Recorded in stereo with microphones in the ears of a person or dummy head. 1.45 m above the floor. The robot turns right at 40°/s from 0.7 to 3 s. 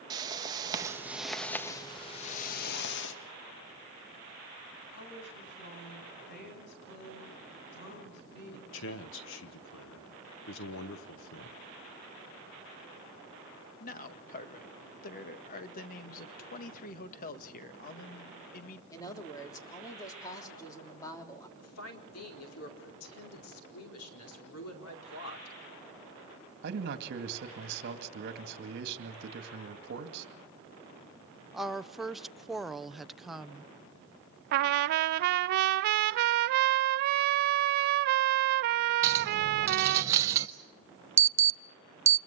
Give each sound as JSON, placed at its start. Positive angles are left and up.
{"t": 0.1, "sound": "a whoosh", "azimuth_deg": -25, "distance_m": 1.8}
{"t": 4.9, "sound": "a woman speaking", "side_deg": 60, "distance_m": 9.0}
{"t": 8.7, "sound": "a man speaking", "side_deg": 70, "distance_m": 1.6}
{"t": 13.8, "sound": "a man speaking", "side_deg": 45, "distance_m": 1.6}
{"t": 18.9, "sound": "a woman speaking", "side_deg": 20, "distance_m": 3.5}
{"t": 21.6, "sound": "a woman speaking", "side_deg": 90, "distance_m": 4.5}
{"t": 26.6, "sound": "a man speaking", "side_deg": -60, "distance_m": 2.5}
{"t": 31.5, "sound": "a woman speaking", "side_deg": 0, "distance_m": 0.8}
{"t": 34.5, "sound": "a trumpet", "side_deg": -50, "distance_m": 0.7}
{"t": 39.0, "sound": "a clink", "side_deg": -15, "distance_m": 0.6}
{"t": 41.2, "sound": "an alarm", "side_deg": -15, "distance_m": 0.5}